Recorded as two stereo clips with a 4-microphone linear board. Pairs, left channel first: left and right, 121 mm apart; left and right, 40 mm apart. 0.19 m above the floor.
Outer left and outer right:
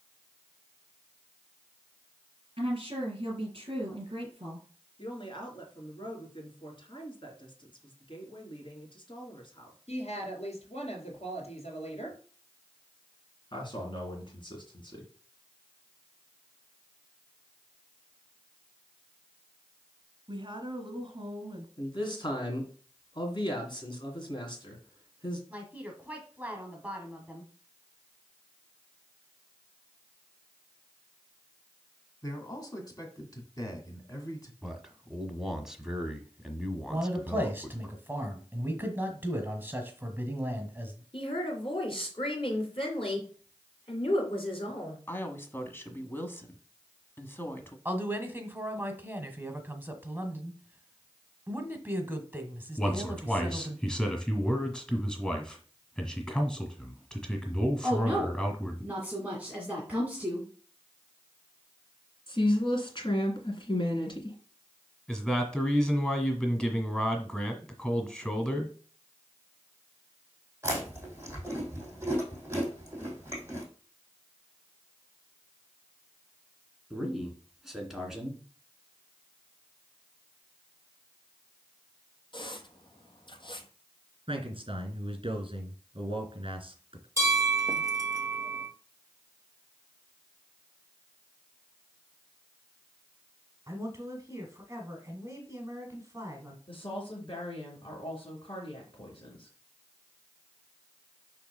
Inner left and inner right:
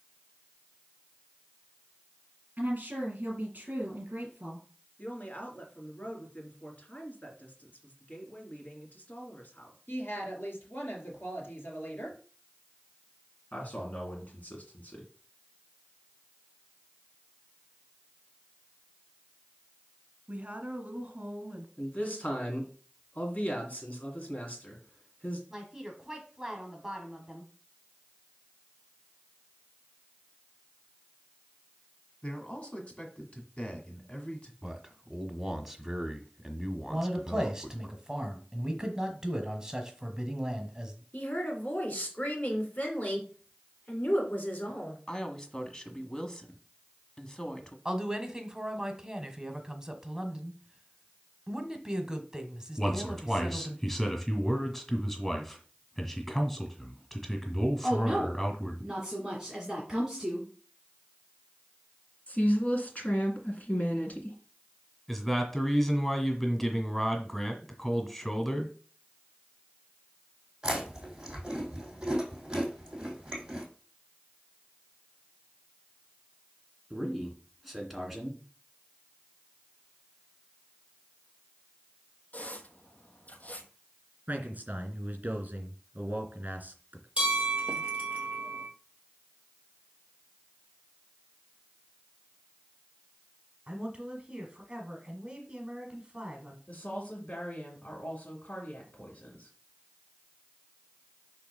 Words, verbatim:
And I'm sure he'll be true and grateful. The only outlet from the road within four times that distance was the gateway leading into Stolliver's house. He had at least one of the qualities of a leader. I saw no inconsistency. We had our little home and... And this time, of the absence of his master, his... My feet are quite flat on the bottom of them. They are also expected to beg in every... T but old wants vary, and new wants wanted a place to make a farm, and we could not do it on such forbidding land as... He heard a voice screaming thinly, and knew it was his own. I always thought it should be Wilson, and so I took... I'll do anything for him I can if he ever comes up to London. Wouldn't it be a good thing, Missus Once or twice he said a few words to his wife, and she counseled him to take no further oh, no. outward... Not so much as that comes to... Ceaseless tramp of humanity. Is that the reason why you've been giving Rod Grant the cold shoulder? Three, said Tarzan. Frankenstein, who was dozing, awoke and asked... I want to live here forever and wave the American flag on... The salts of barium are also cardiac poisons.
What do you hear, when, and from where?
2.6 s a woman speaking: 50° right (ahead or behind), 3.5 m
5.0 s a woman speaking: 45° left (ahead or behind), 2.5 m
9.9 s a woman speaking: 70° left (ahead or behind), 3 m
13.5 s a man speaking: 45° left (ahead or behind), 2.5 m
20.3 s a woman speaking: 45° right (ahead or behind), 1.5 m
21.8 s a man speaking: 45° left (ahead or behind), 2.5 m
25.5 s a woman speaking: 15° right (ahead or behind), 1.2 m
32.2 s a man speaking: 35° left (ahead or behind), 1.8 m
34.6 s a man speaking: 5° right (ahead or behind), 1.0 m
36.9 s a man speaking: 20° right (ahead or behind), 1.3 m
41.1 s a woman speaking: 50° left (ahead or behind), 2.5 m
45.1 s a woman speaking: 20° left (ahead or behind), 1.2 m
47.9 s a woman speaking: 20° right (ahead or behind), 1.1 m
52.8 s a man speaking: 5° left (ahead or behind), 1.6 m
57.8 s a woman speaking: 15° right (ahead or behind), 1.8 m
62.3 s a woman speaking: 45° left (ahead or behind), 2 m
65.1 s a man speaking: 10° left (ahead or behind), 1.5 m
70.6 s chewing: 20° right (ahead or behind), 4.5 m
76.9 s a man speaking: 5° right (ahead or behind), 2 m
82.3 s a squeak: 45° left (ahead or behind), 0.9 m
84.3 s a man speaking: 50° right (ahead or behind), 2.5 m
87.2 s a bell: 25° right (ahead or behind), 3.5 m
93.7 s a man speaking: 30° right (ahead or behind), 1.2 m
96.7 s a woman speaking: 45° left (ahead or behind), 2 m